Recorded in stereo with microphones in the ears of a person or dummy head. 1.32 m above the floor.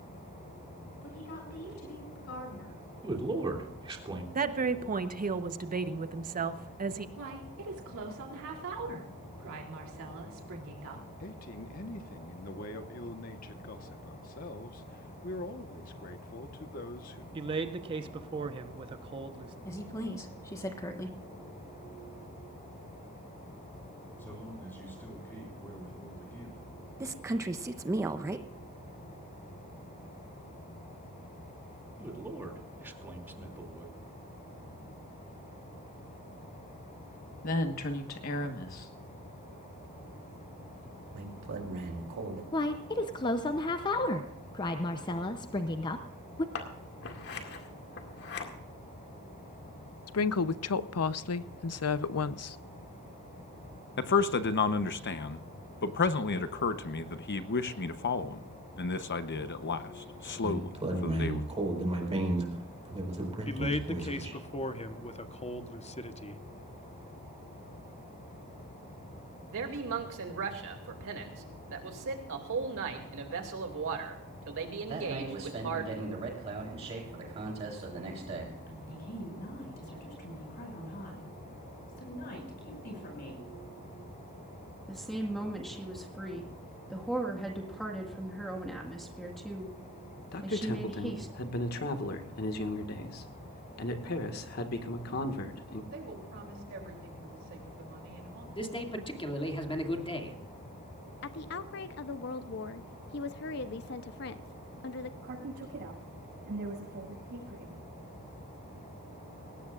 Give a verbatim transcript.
Would he not leave to be with Gardner? Good Lord, explain. That very point Hale was debating with himself as he... Why, it is close on the half hour, cried Marcella, springing up. Hating anything in the way of ill-natured gossip ourselves, we are always grateful to those who... He laid the case before him with a coldness. As you please, she said curtly. So long as you still keep wherewithal to give. This country suits me all right. Good Lord, exclaimed Snifflewood. Then, turning to Aramis. Gwynplaine ran cold. Why, it is close on the half hour, cried Marcella, springing up. What? Sprinkle with chopped parsley and serve at once. At first I did not understand, but presently it occurred to me that he had wished me to follow him, and this I did at last, slowly, for the day was cold in my veins. There was a he laid the case before him with a cold lucidity. There be monks in Russia for penance that will sit a whole night in a vessel of water till they be engaged with pardon. Getting the Red Cloud in shape for the contest of the next day. The same moment she was free, the horror had departed from her own atmosphere too. Doctor Templeton had been a traveler in his younger days, and at Paris had become a convert. In they will promise everything for the sake of the money and all. This day particularly has been a good day. At the outbreak of the World War, he was hurriedly sent to France under the... Carton took it out, and there was a folded paper in it.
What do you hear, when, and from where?
1.0 s a woman speaking: 55° left (ahead or behind), 7.5 m; by 2.8 s 65° left (ahead or behind), 7.5 m
3.0 s a man speaking: 20° right (ahead or behind), 3 m
4.3 s a woman speaking: 40° right (ahead or behind), 1.0 m
7.2 s a woman speaking: 80° right, 3 m
11.2 s a man speaking: 45° left (ahead or behind), 1.3 m
17.4 s a man speaking: 30° right (ahead or behind), 0.9 m
19.6 s a woman speaking: 20° left (ahead or behind), 1.4 m
24.2 s a man speaking: 10° left (ahead or behind), 3.5 m
27.0 s a woman speaking: 15° right (ahead or behind), 0.8 m
32.0 s a man speaking: 10° right (ahead or behind), 3 m
37.4 s a woman speaking: 50° left (ahead or behind), 1.4 m
41.1 s a man speaking: 70° right (ahead or behind), 3 m
42.5 s a woman speaking: 20° left (ahead or behind), 0.7 m
46.5 s scissors: 60° left (ahead or behind), 2 m
50.1 s a woman speaking: 80° left, 0.7 m
54.0 s a man speaking: 55° left (ahead or behind), 0.9 m
60.4 s a man speaking: 25° right (ahead or behind), 4.5 m
63.5 s a man speaking: 25° left (ahead or behind), 1.1 m
69.5 s a man speaking: 75° right (ahead or behind), 2.5 m
74.8 s a man speaking: 35° right (ahead or behind), 4 m
78.7 s a woman speaking: 55° left (ahead or behind), 6 m
84.9 s a woman speaking: centre (ahead or behind), 1.7 m
90.3 s a man speaking: 55° left (ahead or behind), 1.8 m
95.9 s a woman speaking: 60° right (ahead or behind), 3 m
98.5 s a man speaking: 20° left (ahead or behind), 2.5 m
101.2 s a woman speaking: 55° left (ahead or behind), 0.7 m
105.2 s a woman speaking: 60° right (ahead or behind), 6.5 m